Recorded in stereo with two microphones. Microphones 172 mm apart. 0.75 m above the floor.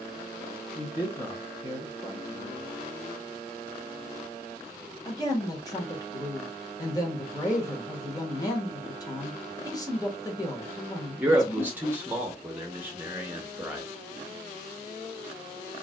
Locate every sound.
0.8 s a man speaking: 25° left (ahead or behind), 0.8 m
5.0 s a woman speaking: 20° left (ahead or behind), 1.1 m
11.2 s a man speaking: 10° right (ahead or behind), 0.7 m